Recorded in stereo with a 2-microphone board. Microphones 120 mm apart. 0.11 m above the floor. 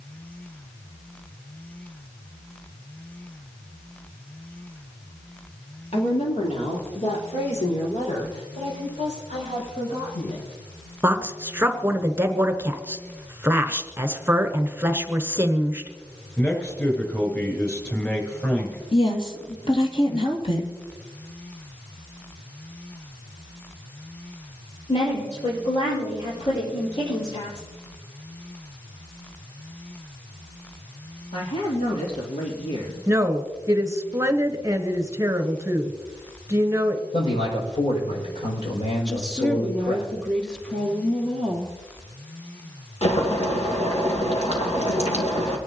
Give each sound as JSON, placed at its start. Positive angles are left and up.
{"t": 5.9, "sound": "a woman speaking", "side_deg": 60, "distance_m": 2.5}
{"t": 11.0, "sound": "a woman speaking", "side_deg": -20, "distance_m": 1.1}
{"t": 16.4, "sound": "a man speaking", "side_deg": 20, "distance_m": 6.5}
{"t": 18.9, "sound": "a woman speaking", "side_deg": 50, "distance_m": 3.0}
{"t": 24.9, "sound": "a woman speaking", "side_deg": 65, "distance_m": 5.5}
{"t": 31.3, "sound": "a man speaking", "side_deg": 70, "distance_m": 3.0}
{"t": 33.1, "sound": "a woman speaking", "side_deg": -25, "distance_m": 1.2}
{"t": 37.1, "sound": "a man speaking", "side_deg": 70, "distance_m": 6.5}
{"t": 39.0, "sound": "a woman speaking", "side_deg": 5, "distance_m": 2.0}
{"t": 43.0, "sound": "boiling", "side_deg": 60, "distance_m": 3.0}